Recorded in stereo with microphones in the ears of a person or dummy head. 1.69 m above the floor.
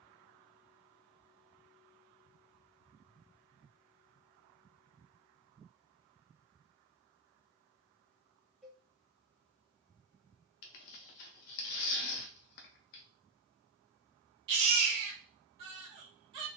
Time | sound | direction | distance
8.6 | a cowbell | centre (ahead or behind) | 0.8 m
10.6 | tearing paper | 55° left (ahead or behind) | 0.5 m
14.5 | a baby crying | 30° right (ahead or behind) | 0.8 m